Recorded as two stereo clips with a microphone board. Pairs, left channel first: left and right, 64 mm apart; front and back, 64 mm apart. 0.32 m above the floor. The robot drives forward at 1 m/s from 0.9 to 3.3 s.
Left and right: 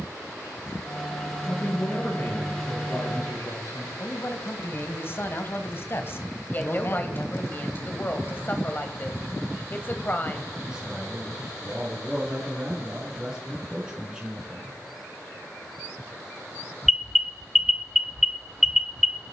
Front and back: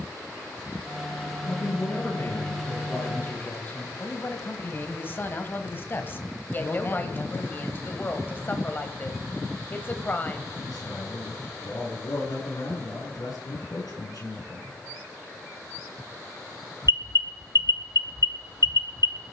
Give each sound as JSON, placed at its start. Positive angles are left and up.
{"t": 1.5, "sound": "a man speaking", "azimuth_deg": 45, "distance_m": 7.0}
{"t": 4.0, "sound": "a man speaking", "azimuth_deg": 50, "distance_m": 1.6}
{"t": 6.5, "sound": "a woman speaking", "azimuth_deg": 50, "distance_m": 1.9}
{"t": 10.6, "sound": "a man speaking", "azimuth_deg": -10, "distance_m": 4.0}
{"t": 16.9, "sound": "an alarm", "azimuth_deg": -175, "distance_m": 1.4}